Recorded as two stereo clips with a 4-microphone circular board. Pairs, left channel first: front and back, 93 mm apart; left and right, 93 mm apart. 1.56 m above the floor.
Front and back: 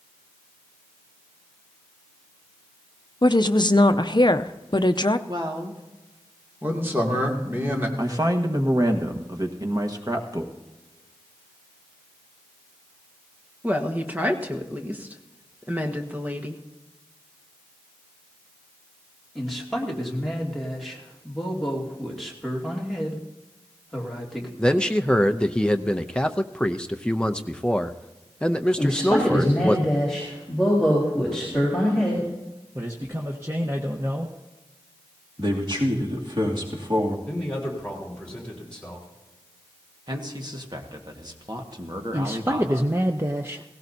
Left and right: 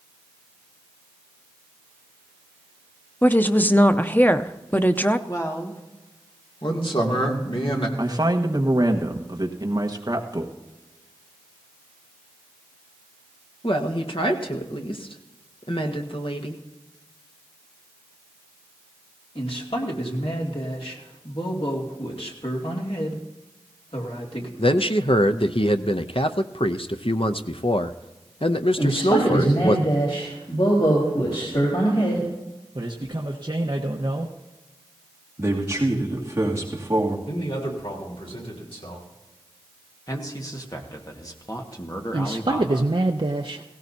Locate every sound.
3.2 s a woman speaking: 25° left, 0.6 m
5.3 s a woman speaking: 145° left, 2 m
6.6 s a man speaking: 115° left, 2.5 m
8.0 s a woman speaking: 135° right, 1.3 m
13.6 s a woman speaking: 110° left, 1.5 m
19.4 s a man speaking: 90° left, 2.5 m
24.6 s a man speaking: 80° left, 0.6 m
28.8 s a man speaking: 85° left, 4 m
32.8 s a man speaking: 120° right, 1.1 m
35.4 s a man speaking: 145° right, 2.5 m
37.3 s a man speaking: 80° left, 4 m
40.1 s a man speaking: 140° left, 1.6 m
42.1 s a man speaking: 115° right, 0.5 m